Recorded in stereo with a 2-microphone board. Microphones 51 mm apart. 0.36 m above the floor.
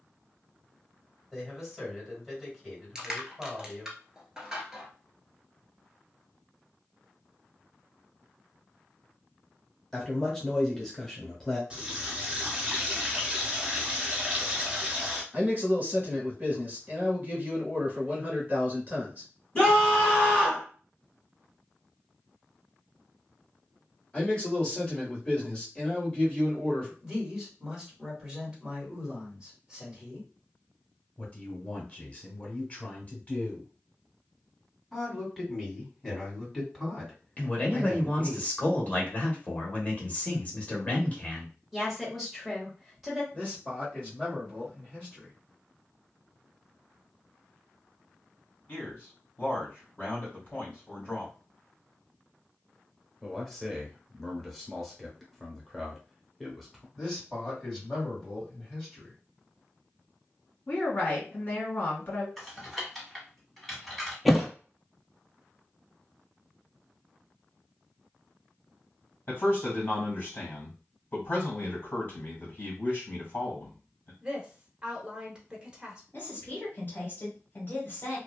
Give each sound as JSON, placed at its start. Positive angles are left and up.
{"t": 1.3, "sound": "a man speaking", "side_deg": 0, "distance_m": 2.0}
{"t": 3.0, "sound": "crushing", "side_deg": -10, "distance_m": 0.8}
{"t": 9.9, "sound": "a man speaking", "side_deg": 10, "distance_m": 1.1}
{"t": 11.7, "sound": "a running tap", "side_deg": -20, "distance_m": 0.8}
{"t": 15.3, "sound": "a man speaking", "side_deg": -35, "distance_m": 1.1}
{"t": 19.6, "sound": "a scream", "side_deg": 25, "distance_m": 1.9}
{"t": 24.1, "sound": "a man speaking", "side_deg": 20, "distance_m": 1.6}
{"t": 27.0, "sound": "a man speaking", "side_deg": -20, "distance_m": 1.5}
{"t": 31.2, "sound": "a man speaking", "side_deg": 30, "distance_m": 1.0}
{"t": 34.9, "sound": "a man speaking", "side_deg": 5, "distance_m": 1.8}
{"t": 37.4, "sound": "a man speaking", "side_deg": 30, "distance_m": 1.1}
{"t": 41.7, "sound": "a woman speaking", "side_deg": -5, "distance_m": 1.5}
{"t": 43.3, "sound": "a man speaking", "side_deg": 25, "distance_m": 1.4}
{"t": 48.7, "sound": "a man speaking", "side_deg": 35, "distance_m": 1.7}
{"t": 53.2, "sound": "a man speaking", "side_deg": 5, "distance_m": 0.9}
{"t": 57.0, "sound": "a man speaking", "side_deg": 5, "distance_m": 1.9}
{"t": 60.7, "sound": "a woman speaking", "side_deg": 40, "distance_m": 2.0}
{"t": 62.4, "sound": "typing on a keyboard", "side_deg": 5, "distance_m": 1.1}
{"t": 64.2, "sound": "a thud", "side_deg": 0, "distance_m": 0.8}
{"t": 69.3, "sound": "a man speaking", "side_deg": 40, "distance_m": 1.7}
{"t": 74.2, "sound": "a woman speaking", "side_deg": -15, "distance_m": 0.8}
{"t": 76.1, "sound": "a woman speaking", "side_deg": 45, "distance_m": 1.6}